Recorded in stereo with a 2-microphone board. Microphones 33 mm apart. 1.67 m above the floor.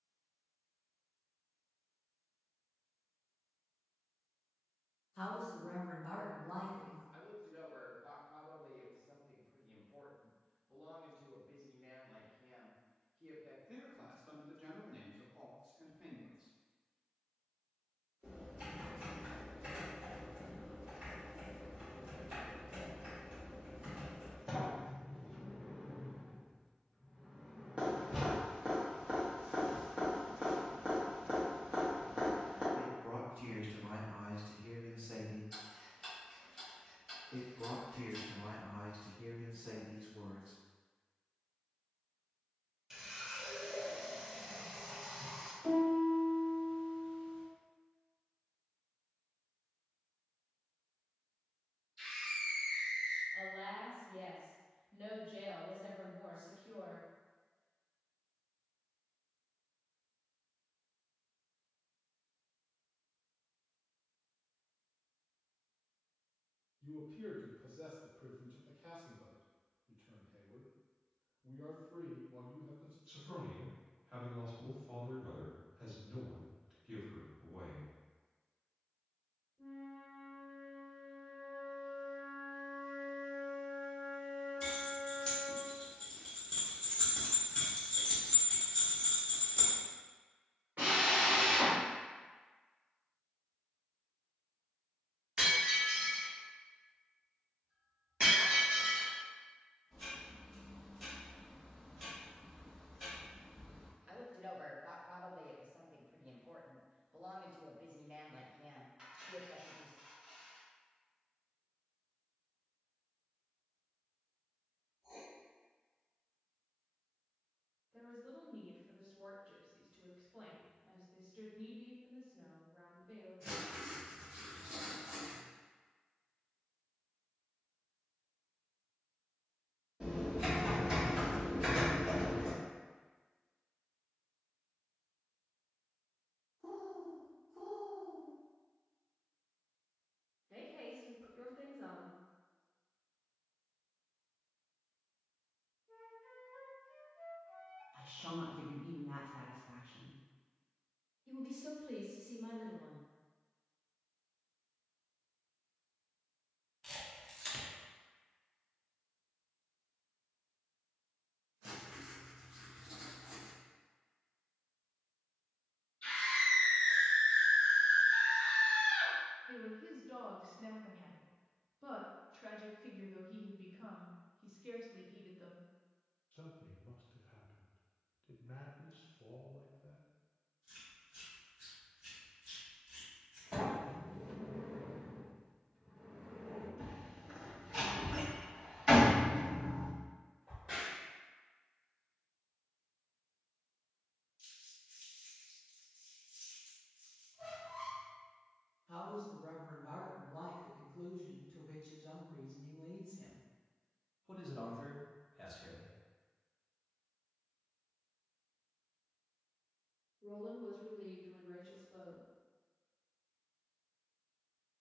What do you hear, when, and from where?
5.2 s a woman speaking: 15° left (ahead or behind), 0.7 m; by 7.0 s 35° right (ahead or behind), 2.5 m
7.1 s a woman speaking: 25° right (ahead or behind), 1.3 m
13.7 s a man speaking: 25° right (ahead or behind), 0.9 m
18.2 s typing on a keyboard: 45° right (ahead or behind), 1.8 m
24.5 s a sliding door: 15° right (ahead or behind), 0.8 m
27.8 s dripping: 40° right (ahead or behind), 1.3 m
32.8 s a man speaking: 85° right, 1.2 m
35.5 s ticking: centre (ahead or behind), 1.3 m
37.3 s a man speaking: 55° right (ahead or behind), 1.8 m
42.9 s a running tap: 15° right (ahead or behind), 0.7 m
45.6 s a piano: 75° right (ahead or behind), 1.5 m
52.0 s a scream: 15° right (ahead or behind), 1.2 m
53.3 s a woman speaking: 60° right (ahead or behind), 1.1 m
66.8 s a man speaking: 65° right (ahead or behind), 1.8 m
73.1 s a man speaking: 20° right (ahead or behind), 1.7 m
79.6 s a flute: 15° left (ahead or behind), 1.5 m
84.6 s keys jangling: 20° left (ahead or behind), 0.9 m
90.8 s a drill: 85° right, 1.9 m
95.4 s breaking glass: 40° right (ahead or behind), 1.4 m
99.9 s ticking: 5° right (ahead or behind), 1.0 m
104.1 s a woman speaking: 45° right (ahead or behind), 0.8 m
109.0 s cutlery clinking: 40° right (ahead or behind), 1.3 m
115.0 s writing: 25° right (ahead or behind), 1.4 m
117.9 s a woman speaking: 45° right (ahead or behind), 1.5 m
123.4 s writing: 40° right (ahead or behind), 2.0 m
130.0 s typing on a keyboard: 30° right (ahead or behind), 1.8 m
136.6 s a bird: 5° right (ahead or behind), 0.7 m
140.5 s a woman speaking: 30° right (ahead or behind), 1.0 m
145.9 s a flute: 5° left (ahead or behind), 1.1 m
147.9 s a woman speaking: 75° right (ahead or behind), 0.7 m
151.3 s a woman speaking: 30° right (ahead or behind), 1.0 m
156.8 s a camera shutter: 10° left (ahead or behind), 0.6 m
161.6 s writing: 25° right (ahead or behind), 0.8 m
166.0 s a scream: 45° left (ahead or behind), 1.2 m
169.5 s a woman speaking: 25° right (ahead or behind), 0.6 m
176.3 s a man speaking: 60° left (ahead or behind), 0.5 m
180.7 s chewing: 30° right (ahead or behind), 1.8 m
183.5 s a sliding door: 40° right (ahead or behind), 1.2 m
186.8 s a door slam: 25° right (ahead or behind), 1.9 m
190.5 s a crack: 35° right (ahead or behind), 1.2 m
194.4 s crumpling: 55° right (ahead or behind), 0.9 m
197.4 s a squeak: 25° right (ahead or behind), 1.5 m
198.9 s a woman speaking: 35° left (ahead or behind), 1.1 m
204.3 s a man speaking: 5° left (ahead or behind), 0.7 m
210.2 s a woman speaking: 25° right (ahead or behind), 1.3 m